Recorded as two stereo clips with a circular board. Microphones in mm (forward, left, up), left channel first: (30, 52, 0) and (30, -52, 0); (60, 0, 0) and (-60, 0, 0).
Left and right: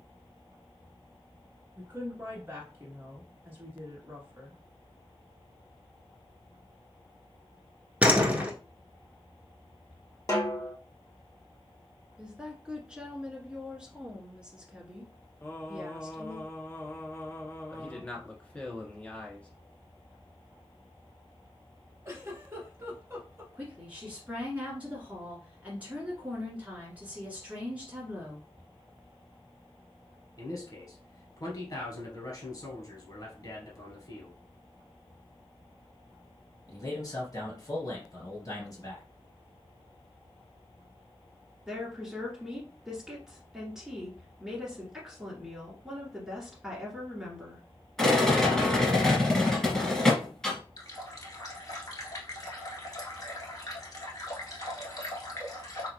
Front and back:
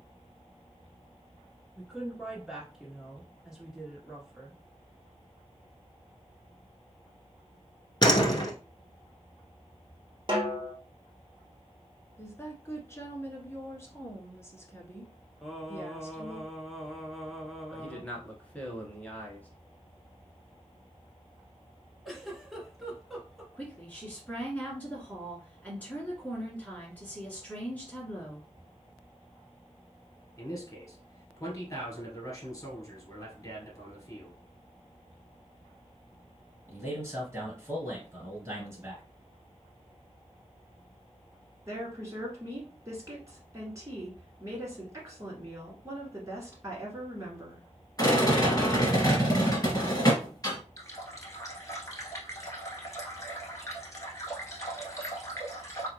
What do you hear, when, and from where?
1.8 s a woman speaking: 100° right, 1.5 m
8.0 s a door slam: 25° right, 1.0 m
10.3 s a snare drum: 140° left, 1.1 m
12.2 s a woman speaking: 25° right, 1.1 m
15.4 s singing: 95° left, 0.7 m
17.7 s a man speaking: 45° left, 1.2 m
22.1 s a giggle: 90° right, 1.6 m
23.5 s a woman speaking: 45° right, 1.5 m
30.4 s a man speaking: 50° left, 1.9 m
36.7 s a man speaking: 125° left, 2.5 m
41.7 s a woman speaking: 165° right, 1.5 m
48.0 s a rattle: 10° left, 1.8 m
50.8 s a running tap: 55° left, 1.2 m